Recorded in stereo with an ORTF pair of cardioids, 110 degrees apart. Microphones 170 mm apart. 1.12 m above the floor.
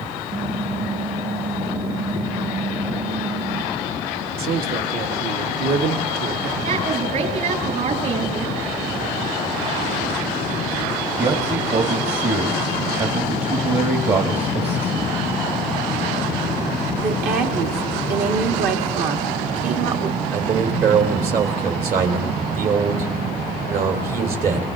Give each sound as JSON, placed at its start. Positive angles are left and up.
{"t": 0.3, "sound": "typing on a keyboard", "azimuth_deg": -50, "distance_m": 2.5}
{"t": 4.4, "sound": "a man speaking", "azimuth_deg": -65, "distance_m": 1.8}
{"t": 6.6, "sound": "a woman speaking", "azimuth_deg": -50, "distance_m": 9.0}
{"t": 11.2, "sound": "a man speaking", "azimuth_deg": -40, "distance_m": 1.6}
{"t": 17.0, "sound": "a woman speaking", "azimuth_deg": -65, "distance_m": 2.5}
{"t": 20.3, "sound": "a man speaking", "azimuth_deg": -60, "distance_m": 4.0}